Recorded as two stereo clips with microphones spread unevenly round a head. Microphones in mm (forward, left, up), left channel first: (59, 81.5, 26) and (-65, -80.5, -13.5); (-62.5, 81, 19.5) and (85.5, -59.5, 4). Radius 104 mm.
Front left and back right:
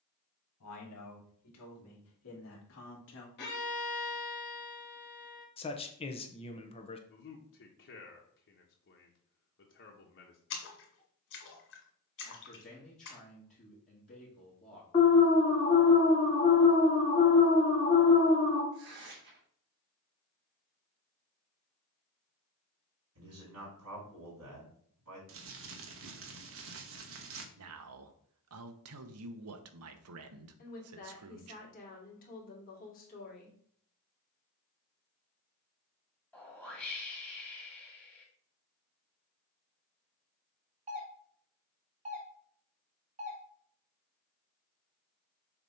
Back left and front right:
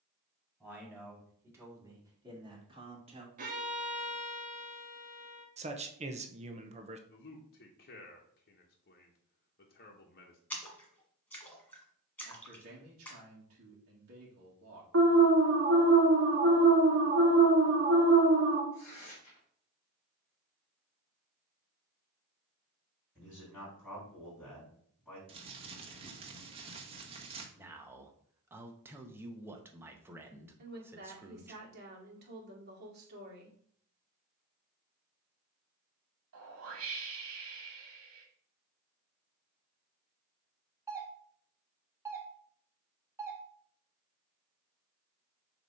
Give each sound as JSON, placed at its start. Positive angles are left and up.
{"t": 0.6, "sound": "a man speaking", "azimuth_deg": 40, "distance_m": 3.0}
{"t": 3.4, "sound": "a violin", "azimuth_deg": 5, "distance_m": 2.0}
{"t": 5.6, "sound": "a man speaking", "azimuth_deg": -10, "distance_m": 1.0}
{"t": 7.1, "sound": "a man speaking", "azimuth_deg": 90, "distance_m": 1.0}
{"t": 10.5, "sound": "a splash", "azimuth_deg": 55, "distance_m": 1.8}
{"t": 12.2, "sound": "a man speaking", "azimuth_deg": -5, "distance_m": 1.8}
{"t": 14.9, "sound": "an alarm", "azimuth_deg": -10, "distance_m": 1.8}
{"t": 18.7, "sound": "tearing paper", "azimuth_deg": -165, "distance_m": 3.0}
{"t": 23.1, "sound": "a man speaking", "azimuth_deg": -140, "distance_m": 3.5}
{"t": 25.3, "sound": "crumpling", "azimuth_deg": -110, "distance_m": 1.0}
{"t": 27.6, "sound": "a man speaking", "azimuth_deg": -120, "distance_m": 0.9}
{"t": 30.6, "sound": "a woman speaking", "azimuth_deg": 0, "distance_m": 2.0}
{"t": 36.3, "sound": "a whoosh", "azimuth_deg": -35, "distance_m": 1.8}
{"t": 40.9, "sound": "a doorbell", "azimuth_deg": -110, "distance_m": 1.5}